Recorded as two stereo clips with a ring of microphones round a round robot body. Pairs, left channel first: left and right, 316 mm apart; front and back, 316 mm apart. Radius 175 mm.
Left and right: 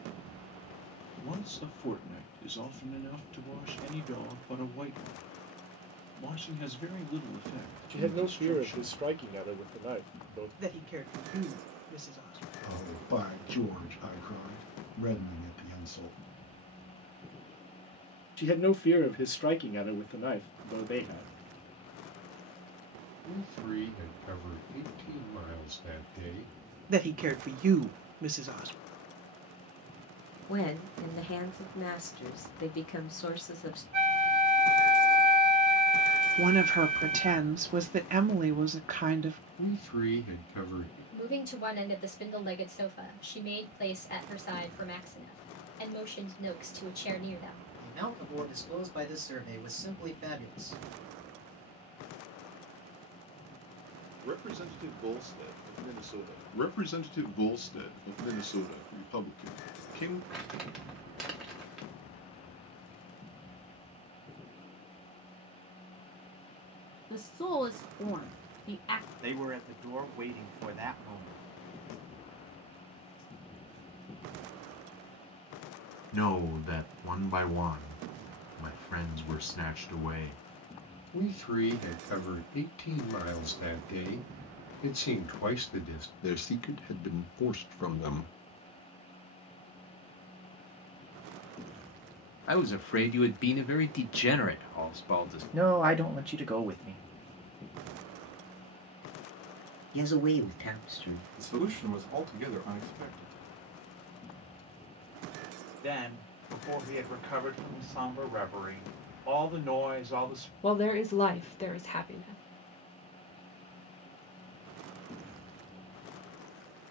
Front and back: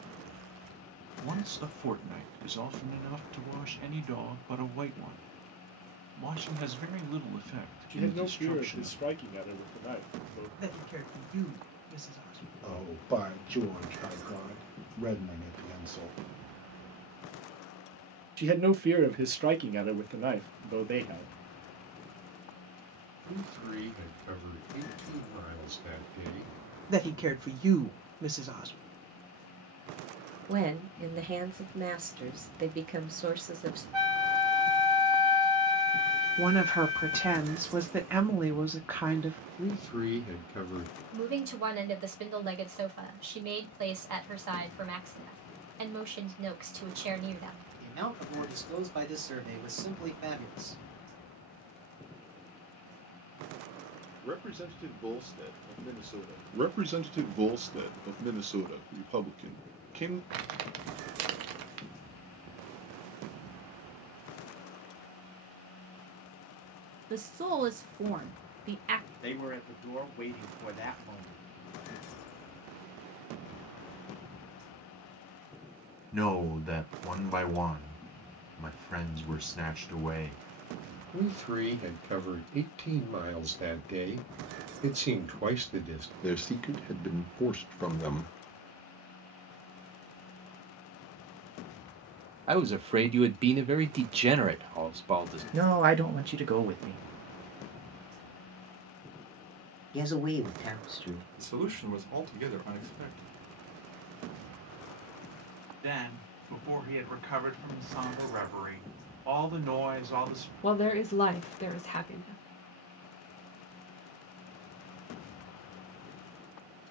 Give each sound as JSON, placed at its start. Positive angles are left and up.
{"t": 1.2, "sound": "a man speaking", "azimuth_deg": 160, "distance_m": 0.9}
{"t": 7.9, "sound": "a man speaking", "azimuth_deg": -30, "distance_m": 0.7}
{"t": 10.6, "sound": "a woman speaking", "azimuth_deg": -135, "distance_m": 1.3}
{"t": 12.6, "sound": "a man speaking", "azimuth_deg": 95, "distance_m": 1.5}
{"t": 18.4, "sound": "a man speaking", "azimuth_deg": 130, "distance_m": 0.9}
{"t": 23.2, "sound": "a man speaking", "azimuth_deg": 170, "distance_m": 1.9}
{"t": 26.9, "sound": "a woman speaking", "azimuth_deg": -115, "distance_m": 0.6}
{"t": 30.5, "sound": "a woman speaking", "azimuth_deg": 120, "distance_m": 0.8}
{"t": 33.9, "sound": "a flute", "azimuth_deg": -90, "distance_m": 1.2}
{"t": 36.4, "sound": "a woman speaking", "azimuth_deg": -105, "distance_m": 0.5}
{"t": 39.6, "sound": "a man speaking", "azimuth_deg": 75, "distance_m": 1.2}
{"t": 41.1, "sound": "a woman speaking", "azimuth_deg": 150, "distance_m": 1.6}
{"t": 47.8, "sound": "a man speaking", "azimuth_deg": -155, "distance_m": 1.9}
{"t": 54.2, "sound": "a man speaking", "azimuth_deg": -105, "distance_m": 0.9}
{"t": 56.5, "sound": "a man speaking", "azimuth_deg": 115, "distance_m": 0.8}
{"t": 60.3, "sound": "crumpling", "azimuth_deg": 180, "distance_m": 0.6}
{"t": 67.1, "sound": "a woman speaking", "azimuth_deg": 150, "distance_m": 0.6}
{"t": 69.2, "sound": "a man speaking", "azimuth_deg": -15, "distance_m": 0.9}
{"t": 76.1, "sound": "a man speaking", "azimuth_deg": 85, "distance_m": 1.4}
{"t": 81.1, "sound": "a man speaking", "azimuth_deg": 115, "distance_m": 1.3}
{"t": 86.2, "sound": "a man speaking", "azimuth_deg": 85, "distance_m": 0.7}
{"t": 92.5, "sound": "a man speaking", "azimuth_deg": 115, "distance_m": 0.6}
{"t": 95.5, "sound": "a man speaking", "azimuth_deg": -175, "distance_m": 0.5}
{"t": 99.9, "sound": "a man speaking", "azimuth_deg": 70, "distance_m": 1.3}
{"t": 101.4, "sound": "a man speaking", "azimuth_deg": -150, "distance_m": 1.2}
{"t": 105.8, "sound": "a woman speaking", "azimuth_deg": -175, "distance_m": 1.7}
{"t": 110.6, "sound": "a woman speaking", "azimuth_deg": 45, "distance_m": 0.7}